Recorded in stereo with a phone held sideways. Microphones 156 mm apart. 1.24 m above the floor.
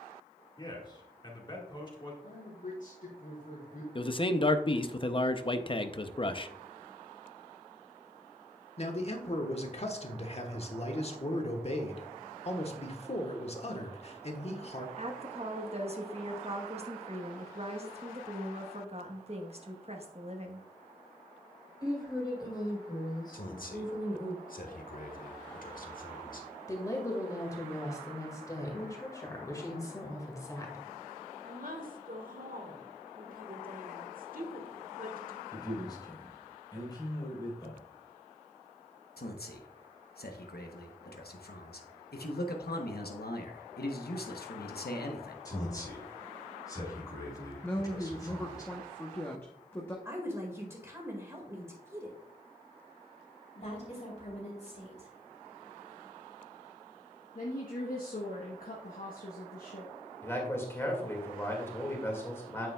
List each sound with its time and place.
0.6 s a man speaking: 30° left (ahead or behind), 1.8 m
2.2 s a man speaking: 60° left (ahead or behind), 3.5 m
4.0 s a man speaking: 35° left (ahead or behind), 0.5 m
8.8 s a man speaking: 40° left (ahead or behind), 1.1 m
15.0 s a woman speaking: 40° right (ahead or behind), 1.1 m
21.8 s a woman speaking: 25° left (ahead or behind), 4.5 m
23.3 s a man speaking: 65° left (ahead or behind), 1.3 m
26.7 s a woman speaking: 20° left (ahead or behind), 1.9 m
31.4 s a woman speaking: 65° right (ahead or behind), 1.4 m
35.5 s a man speaking: 25° left (ahead or behind), 3.5 m
39.2 s a man speaking: 90° left, 0.9 m
45.5 s a man speaking: 25° left (ahead or behind), 4.5 m
47.6 s a woman speaking: 15° left (ahead or behind), 0.9 m
50.0 s a woman speaking: 15° right (ahead or behind), 1.9 m
53.5 s a woman speaking: 50° left (ahead or behind), 3 m
57.4 s a woman speaking: 65° left (ahead or behind), 1.1 m
60.2 s a man speaking: 15° left (ahead or behind), 2 m